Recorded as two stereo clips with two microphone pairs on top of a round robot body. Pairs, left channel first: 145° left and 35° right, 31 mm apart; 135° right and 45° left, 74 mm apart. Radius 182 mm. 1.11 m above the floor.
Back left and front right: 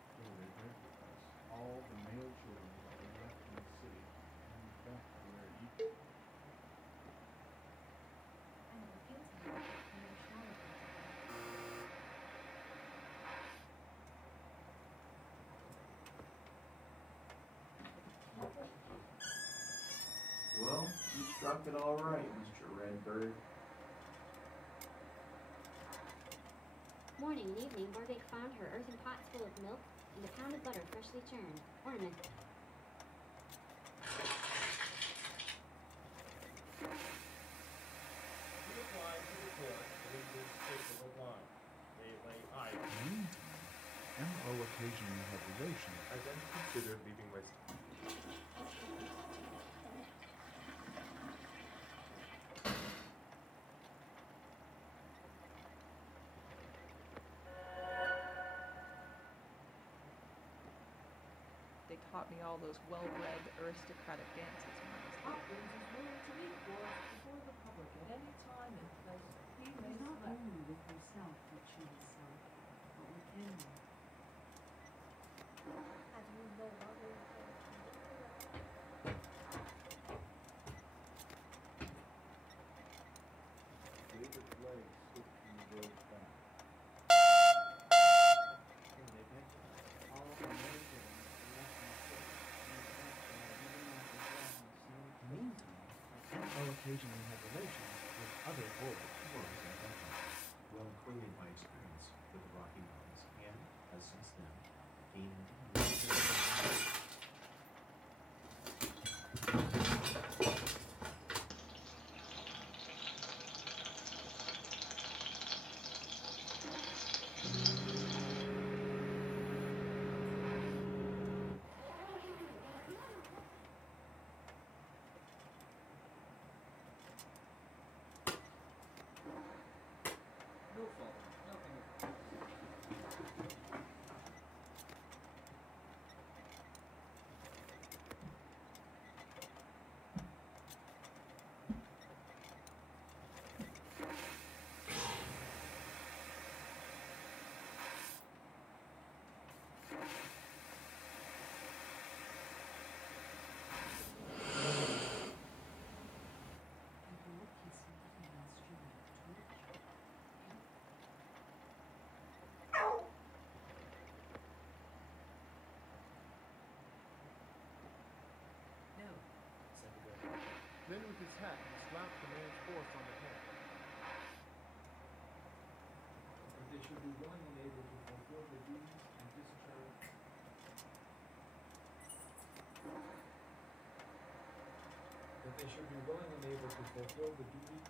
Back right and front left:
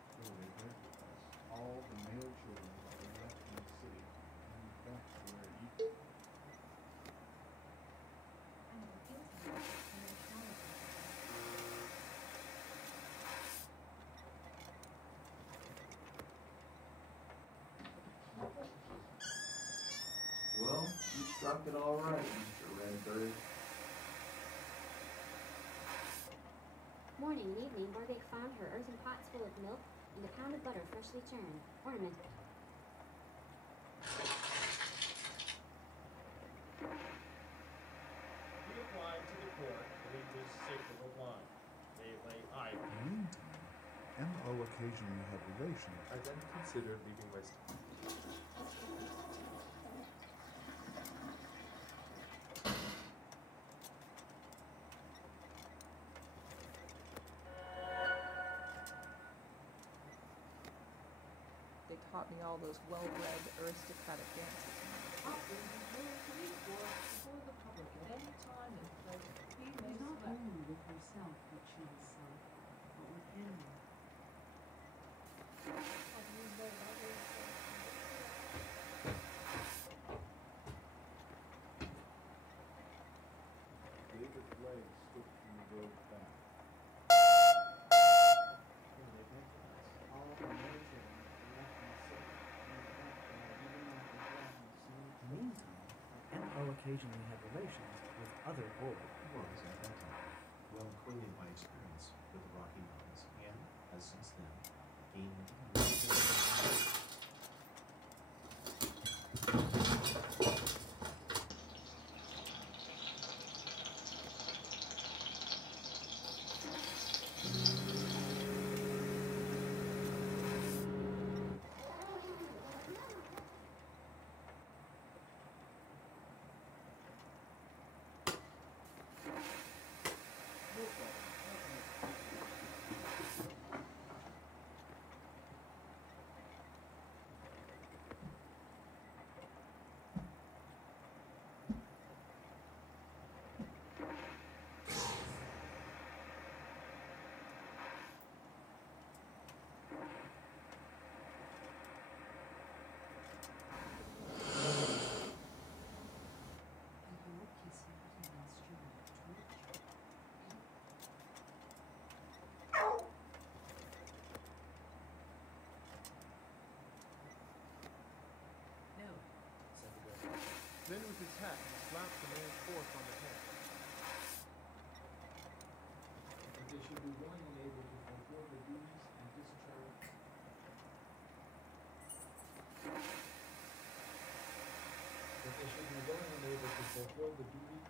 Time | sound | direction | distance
0.2 | a man speaking | 155° left | 3.5 m
5.8 | a cowbell | 20° left | 0.6 m
8.7 | a woman speaking | 165° left | 5 m
11.3 | a buzzer | 100° right | 1.8 m
17.8 | a squeak | 145° left | 0.7 m
20.5 | a man speaking | straight behind | 4 m
27.2 | a woman speaking | 95° left | 0.9 m
32.3 | crumpling | 165° right | 4 m
38.6 | a man speaking | 140° left | 1.6 m
42.9 | a man speaking | 95° right | 0.7 m
46.1 | a man speaking | 175° right | 0.9 m
47.7 | a toilet flushing | 100° right | 1.0 m
52.6 | a door slam | 165° right | 3 m
57.5 | a whoosh | 170° left | 5 m
61.9 | a woman speaking | 85° left | 0.5 m
65.2 | a woman speaking | 155° left | 3.5 m
69.8 | a woman speaking | 165° left | 5.5 m
76.1 | a woman speaking | 50° left | 1.0 m
78.5 | footsteps | 175° left | 3 m
84.1 | a man speaking | 40° right | 1.0 m
87.1 | an alarm | 100° right | 0.7 m
89.0 | a man speaking | 170° right | 1.3 m
95.2 | a man speaking | 90° left | 1.0 m
99.2 | a man speaking | 165° left | 3 m
105.8 | breaking glass | 20° left | 1.2 m
111.5 | frying | 150° right | 1.7 m
117.4 | a microwave | straight behind | 4 m
121.6 | a zipper | 5° right | 0.6 m
128.3 | hammering | 130° left | 1.5 m
130.7 | a man speaking | 160° right | 2.5 m
132.0 | running footsteps | 95° right | 1.8 m
138.2 | a whoosh | straight ahead | 0.9 m
144.8 | an explosion | straight ahead | 1.8 m
148.2 | a ringtone | 175° right | 3 m
153.7 | snoring | 175° right | 0.5 m
157.0 | a woman speaking | 165° left | 4 m
162.7 | a dog barking | 165° left | 5.5 m
168.9 | a man speaking | 65° right | 2.5 m
170.9 | a man speaking | 65° right | 0.6 m
176.6 | a man speaking | 175° right | 3.5 m
180.0 | a finger snap | 160° left | 5 m
182.0 | keys jangling | 170° left | 5.5 m
185.4 | a man speaking | 60° right | 2.5 m